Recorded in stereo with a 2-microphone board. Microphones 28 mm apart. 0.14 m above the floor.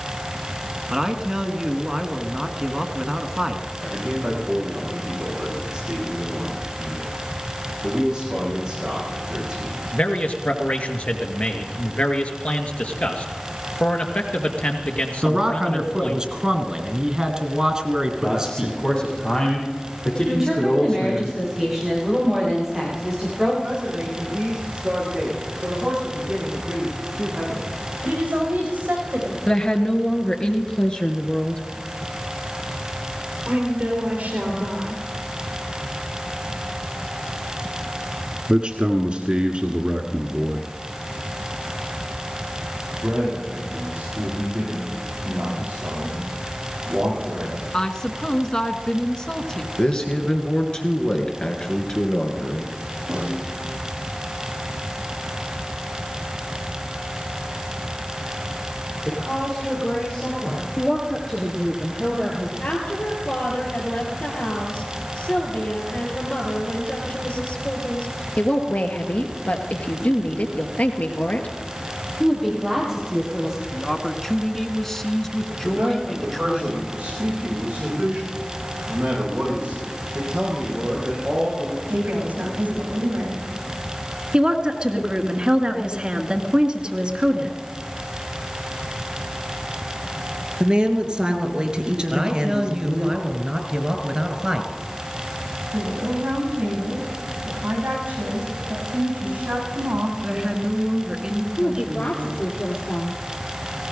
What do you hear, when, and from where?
0.9 s a man speaking: 20° right (ahead or behind), 1.3 m
3.8 s a man speaking: 30° right (ahead or behind), 8.5 m
9.9 s a man speaking: 55° left (ahead or behind), 2 m
15.2 s a man speaking: 25° right (ahead or behind), 1.7 m
18.2 s a man speaking: 30° left (ahead or behind), 7.5 m
20.3 s a woman speaking: 10° right (ahead or behind), 9.5 m
23.6 s a man speaking: 30° right (ahead or behind), 8 m
28.0 s a woman speaking: 70° right (ahead or behind), 9.5 m
29.5 s a woman speaking: 30° left (ahead or behind), 1.7 m
33.5 s a woman speaking: 60° right (ahead or behind), 3.5 m
38.5 s a man speaking: 40° right (ahead or behind), 1.3 m
43.0 s a man speaking: 55° right (ahead or behind), 8 m
47.7 s a woman speaking: 30° left (ahead or behind), 1.2 m
49.8 s a man speaking: 35° left (ahead or behind), 2 m
53.1 s a snare drum: 50° right (ahead or behind), 6.5 m
59.0 s a woman speaking: 30° left (ahead or behind), 7.5 m
60.8 s a woman speaking: 10° left (ahead or behind), 2.5 m
62.6 s a woman speaking: 50° left (ahead or behind), 3 m
68.4 s a woman speaking: 60° left (ahead or behind), 2 m
72.2 s a woman speaking: centre (ahead or behind), 4 m
73.7 s a man speaking: 20° left (ahead or behind), 1.3 m
75.6 s a man speaking: 40° right (ahead or behind), 9.5 m
80.2 s a man speaking: 25° right (ahead or behind), 5 m
81.9 s a woman speaking: 70° right (ahead or behind), 9.5 m
84.3 s a woman speaking: 30° right (ahead or behind), 1.5 m
90.6 s a woman speaking: 30° right (ahead or behind), 2.5 m
92.1 s a man speaking: 20° right (ahead or behind), 1.4 m
95.7 s a woman speaking: 70° right (ahead or behind), 8.5 m
100.2 s a woman speaking: 30° right (ahead or behind), 1.7 m
101.6 s a woman speaking: 65° left (ahead or behind), 3 m